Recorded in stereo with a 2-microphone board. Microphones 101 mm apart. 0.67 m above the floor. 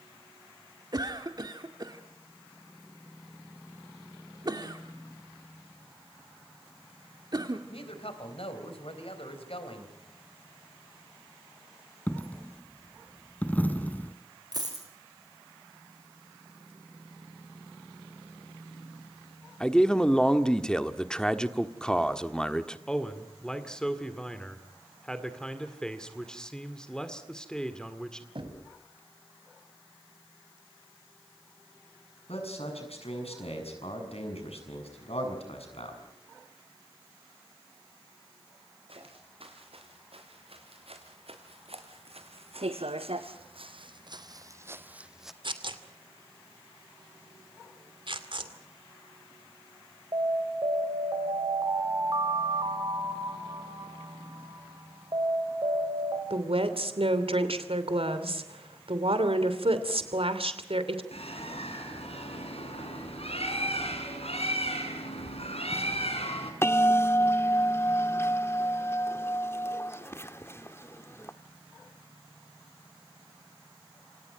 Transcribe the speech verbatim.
Neither couple knows where the other is going. I gave him a long detail of the tragical cause of my return. Owen, like Sophie Viner, had the kind of face which seems less the stage on which... But such extreme states are dangerous things to dogmatize about. Take slower steps. The wet snow drenched their gloves. The water underfoot splashed their itch.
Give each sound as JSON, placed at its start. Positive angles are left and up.
{"t": 0.9, "sound": "a cough", "side_deg": -40, "distance_m": 1.5}
{"t": 7.7, "sound": "a woman speaking", "side_deg": 65, "distance_m": 4.0}
{"t": 12.1, "sound": "a dropped coin", "side_deg": 15, "distance_m": 1.3}
{"t": 14.5, "sound": "a dropped coin", "side_deg": -40, "distance_m": 3.5}
{"t": 19.6, "sound": "a man speaking", "side_deg": 10, "distance_m": 1.3}
{"t": 22.9, "sound": "a man speaking", "side_deg": 5, "distance_m": 2.0}
{"t": 28.4, "sound": "knocking", "side_deg": -55, "distance_m": 3.0}
{"t": 32.3, "sound": "a man speaking", "side_deg": 80, "distance_m": 7.0}
{"t": 38.9, "sound": "footsteps", "side_deg": -65, "distance_m": 6.0}
{"t": 45.4, "sound": "tearing paper", "side_deg": -55, "distance_m": 2.5}
{"t": 50.1, "sound": "an alarm", "side_deg": -45, "distance_m": 4.0}
{"t": 56.3, "sound": "a woman speaking", "side_deg": -70, "distance_m": 2.5}
{"t": 61.1, "sound": "a bird", "side_deg": 80, "distance_m": 5.5}
{"t": 66.6, "sound": "a bell", "side_deg": 25, "distance_m": 1.0}